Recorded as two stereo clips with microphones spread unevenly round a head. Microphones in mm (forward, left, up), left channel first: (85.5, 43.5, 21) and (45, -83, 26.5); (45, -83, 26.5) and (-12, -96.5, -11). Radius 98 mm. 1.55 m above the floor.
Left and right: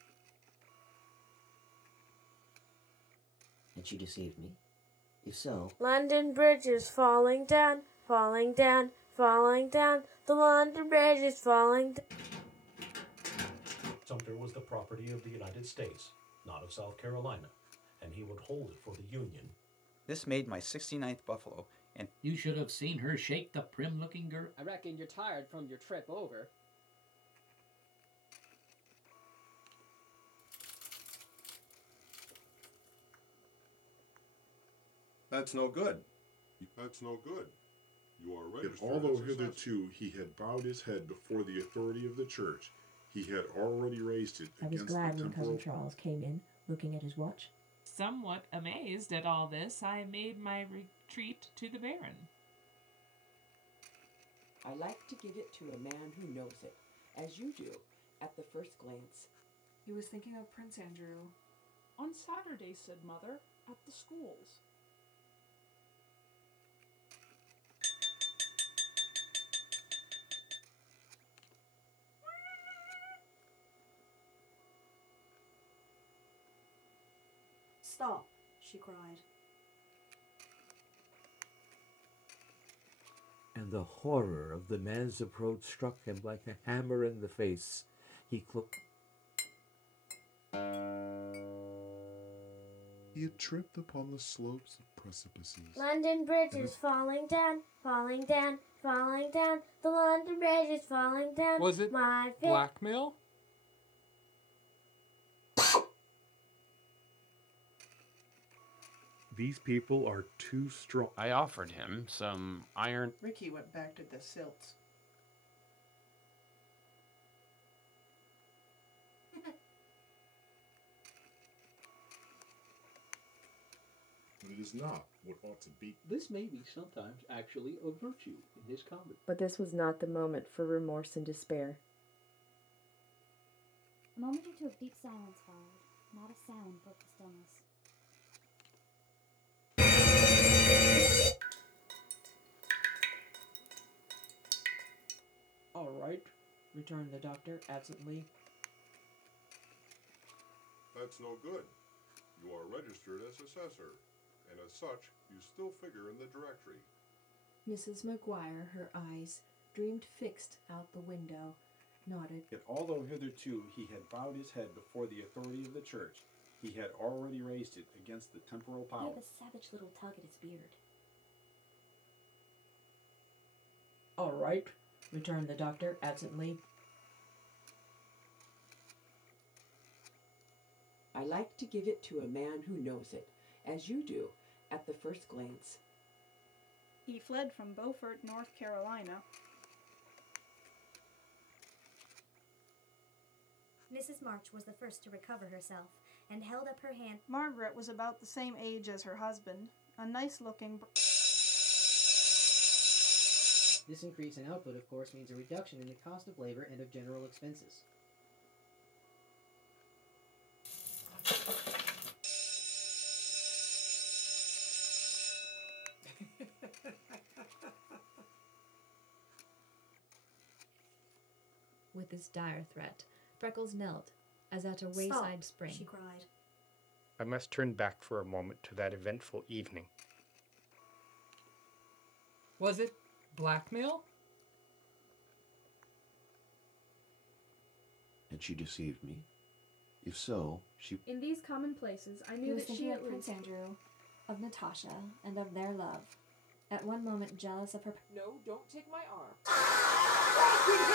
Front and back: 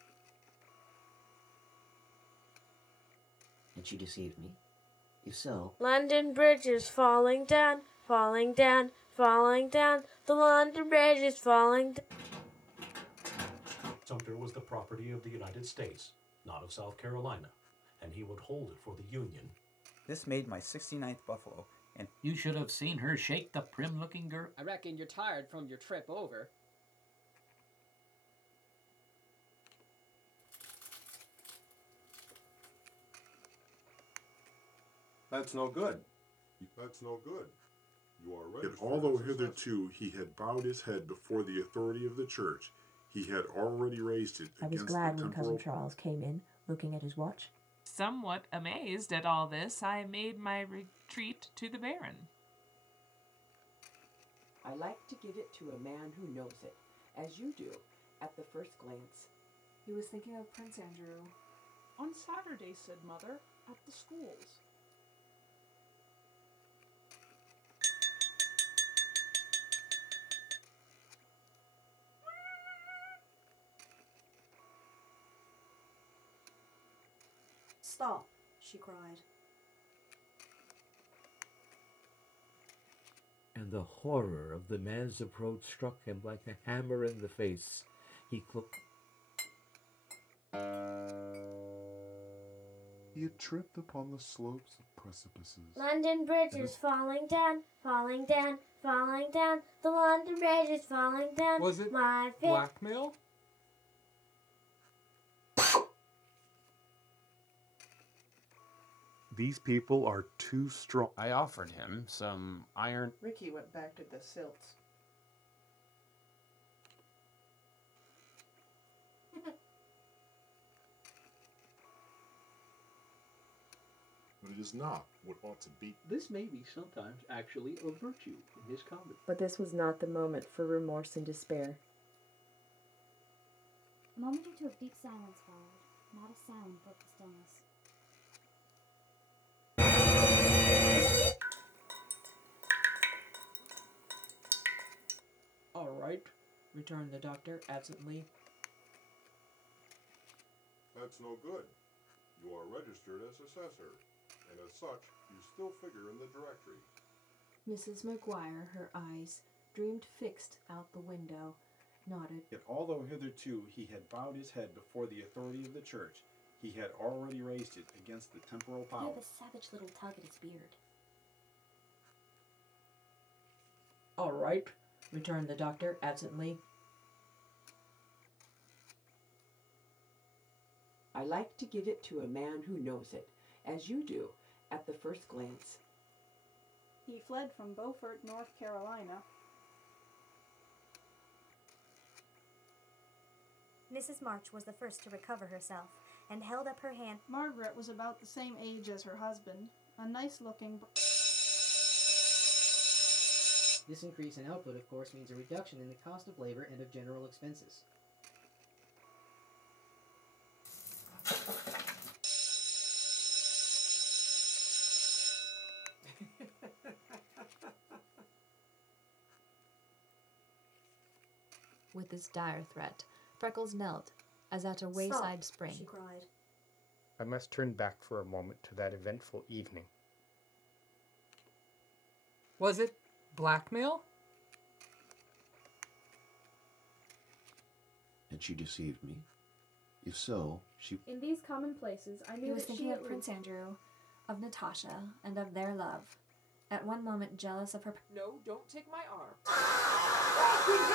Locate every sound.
3.8 s a man speaking: 145° left, 1.3 m
5.8 s singing: 40° right, 0.5 m
12.1 s a rattle: 115° left, 1.1 m
14.1 s a man speaking: 165° left, 2.5 m
20.1 s a man speaking: 15° right, 0.6 m
22.2 s a man speaking: 120° right, 1.2 m
24.6 s a man speaking: 175° right, 0.7 m
30.4 s a crack: 80° left, 3 m
35.3 s a man speaking: 80° left, 1.2 m
36.8 s a man speaking: 55° left, 1.1 m
38.6 s a man speaking: 120° right, 1.4 m
44.6 s a woman speaking: 105° right, 0.9 m
47.9 s a woman speaking: 85° right, 0.7 m
54.6 s a woman speaking: 130° left, 1.2 m
59.9 s a woman speaking: 95° left, 3 m
62.0 s a woman speaking: 140° left, 0.8 m
67.8 s tapping: 170° right, 1.0 m
72.2 s singing: 150° left, 2.5 m
77.8 s a woman speaking: 170° left, 2 m
83.5 s a man speaking: 5° right, 0.5 m
88.7 s a clink: 90° left, 1.0 m
90.5 s a guitar: 80° left, 0.5 m
93.2 s a man speaking: 105° left, 0.6 m
95.8 s singing: 135° left, 0.8 m
101.6 s a man speaking: 15° left, 0.6 m
105.6 s a drill: 145° left, 0.7 m
109.3 s a man speaking: 135° right, 0.5 m
111.2 s a man speaking: 25° right, 0.6 m
113.2 s a woman speaking: 75° left, 2.5 m
119.3 s a giggle: 115° left, 1.4 m
124.4 s a man speaking: 145° right, 1.1 m
126.0 s a man speaking: 145° left, 2 m
129.3 s a woman speaking: 150° left, 0.5 m
134.2 s a woman speaking: 165° left, 0.7 m
139.8 s an alarm: 100° left, 1.2 m
141.4 s dripping: 105° right, 0.5 m
145.7 s a woman speaking: straight behind, 0.9 m
150.9 s a man speaking: 80° left, 2 m
157.7 s a woman speaking: 125° left, 1.4 m
162.5 s a man speaking: 150° left, 1.2 m
168.9 s a woman speaking: 170° right, 1.3 m
174.2 s a woman speaking: 155° left, 1.5 m
181.1 s a woman speaking: 130° left, 1.8 m
187.1 s a woman speaking: 65° left, 0.9 m
193.9 s a woman speaking: 120° right, 0.9 m
197.3 s a woman speaking: 5° left, 0.9 m
200.9 s a bell: 75° left, 1.8 m
203.9 s a man speaking: 160° left, 1.0 m
210.7 s an explosion: 30° left, 1.3 m
212.2 s a bell: 160° right, 1.3 m
216.0 s a giggle: 85° left, 1.4 m
221.9 s a woman speaking: 130° right, 0.8 m
224.9 s a woman speaking: 80° left, 2.5 m
227.2 s a man speaking: 20° right, 0.5 m
232.6 s a man speaking: 105° right, 0.7 m
238.3 s a man speaking: 160° left, 0.7 m
241.1 s a woman speaking: 85° left, 1.0 m
242.4 s a woman speaking: 175° right, 1.2 m
248.1 s a woman speaking: 175° right, 1.6 m
249.4 s a scream: 60° left, 2.0 m